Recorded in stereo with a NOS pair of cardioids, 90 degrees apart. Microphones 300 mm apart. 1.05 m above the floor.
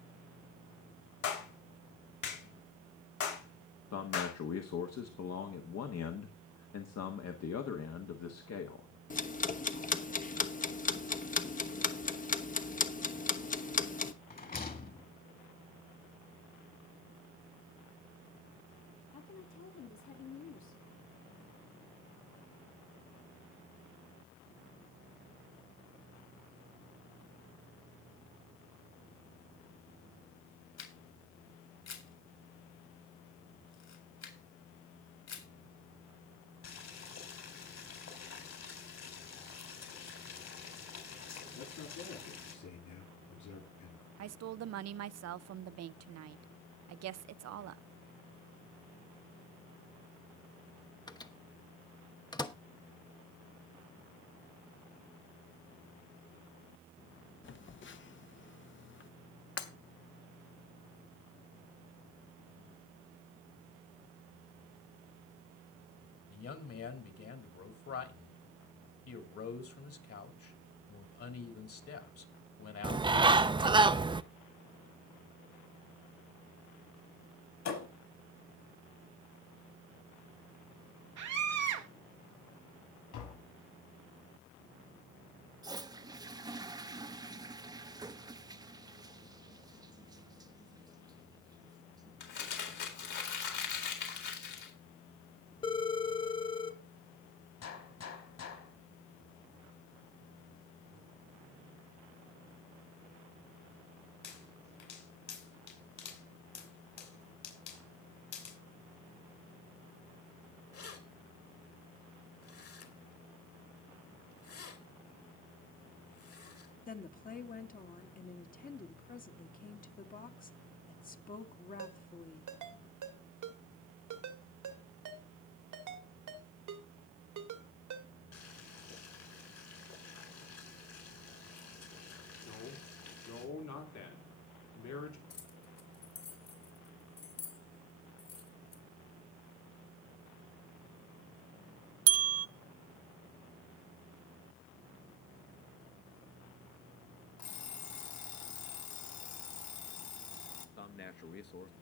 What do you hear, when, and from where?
1.2 s a clap: 70° left, 4 m
3.9 s a man speaking: 55° left, 1.5 m
9.1 s ticking: 25° left, 1.1 m
14.3 s a rattle: 30° left, 2 m
19.1 s a woman speaking: 65° left, 3 m
30.8 s a camera shutter: 55° left, 4 m
36.6 s boiling: 55° left, 4 m
41.5 s a man speaking: 65° left, 9 m
44.2 s a woman speaking: 55° right, 0.5 m
51.1 s a microwave: 15° left, 0.9 m
57.4 s a phone buzzing: 40° left, 0.9 m
59.6 s breaking glass: 50° left, 1.8 m
66.3 s a man speaking: 45° left, 2.5 m
72.8 s a bird: 15° right, 0.6 m
77.7 s a thud: 60° left, 4.5 m
81.2 s a scream: 65° right, 1.1 m
83.1 s tapping: 65° left, 7 m
85.6 s a toilet flushing: 10° right, 0.7 m
92.2 s crumpling: 70° left, 4 m
95.6 s a phone ringing: 15° left, 1.6 m
97.6 s a gunshot: 55° left, 4 m
104.2 s a pop: 60° left, 5 m
110.7 s keys jangling: 45° left, 2.5 m
116.9 s a woman speaking: 25° left, 1.4 m
121.8 s a ringtone: 70° right, 1.7 m
128.3 s boiling: 55° left, 5 m
132.4 s a man speaking: 65° left, 3 m
135.3 s keys jangling: 50° left, 2.5 m
142.1 s a bell: 50° right, 0.6 m
147.4 s an alarm clock: 65° left, 1.3 m
150.8 s a man speaking: 35° left, 1.1 m